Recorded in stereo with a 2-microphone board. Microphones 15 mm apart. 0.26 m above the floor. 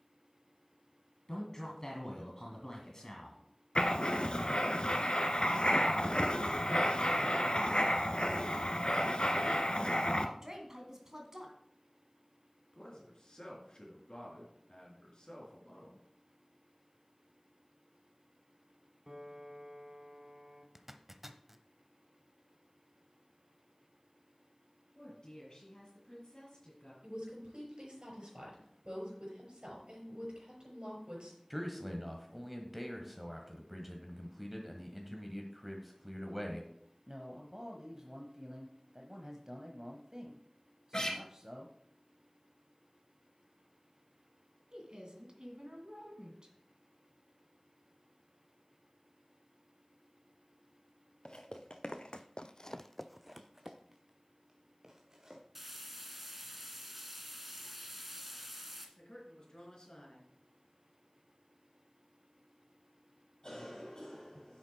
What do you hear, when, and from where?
1.3 s a man speaking: 35° left (ahead or behind), 2 m
3.8 s writing: 75° left (ahead or behind), 1.0 m
10.4 s a woman speaking: 35° right (ahead or behind), 2.5 m
12.7 s a man speaking: 50° left (ahead or behind), 4.5 m
19.1 s a piano: 45° right (ahead or behind), 1.3 m
20.8 s a zipper: 15° right (ahead or behind), 0.7 m
24.9 s a woman speaking: 50° left (ahead or behind), 5.5 m
27.0 s a woman speaking: 70° right (ahead or behind), 6.5 m
31.5 s a man speaking: 5° right (ahead or behind), 1.5 m
37.1 s a man speaking: 40° right (ahead or behind), 1.2 m
40.9 s a guitar: 40° left (ahead or behind), 1.6 m
44.7 s a woman speaking: 60° right (ahead or behind), 2 m
51.2 s footsteps: 65° left (ahead or behind), 1.8 m; by 55.4 s 35° right (ahead or behind), 3.5 m
55.5 s frying: 15° right (ahead or behind), 1.7 m
59.0 s a man speaking: 50° left (ahead or behind), 4 m
63.4 s a cough: 45° left (ahead or behind), 6.5 m